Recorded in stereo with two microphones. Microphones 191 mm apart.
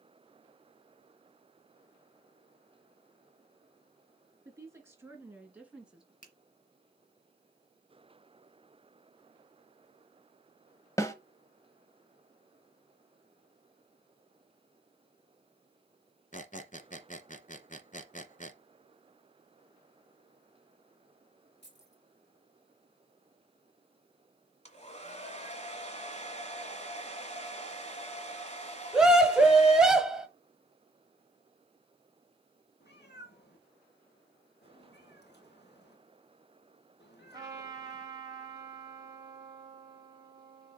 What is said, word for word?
But these extraordinary differences...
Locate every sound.
4.5 s a woman speaking: 15° right (ahead or behind), 3.5 m; by 6.1 s centre (ahead or behind), 2.5 m
6.2 s a finger snap: 45° left (ahead or behind), 1.6 m
11.0 s a snare drum: 15° left (ahead or behind), 1.0 m
16.3 s a squeak: 40° left (ahead or behind), 0.7 m
21.6 s keys jangling: 65° left (ahead or behind), 3 m
24.6 s a hair dryer: 35° left (ahead or behind), 1.6 m
28.9 s a scream: 5° right (ahead or behind), 1.7 m
32.8 s a cat meowing: 60° left (ahead or behind), 2.5 m
37.3 s a trumpet: 20° right (ahead or behind), 1.7 m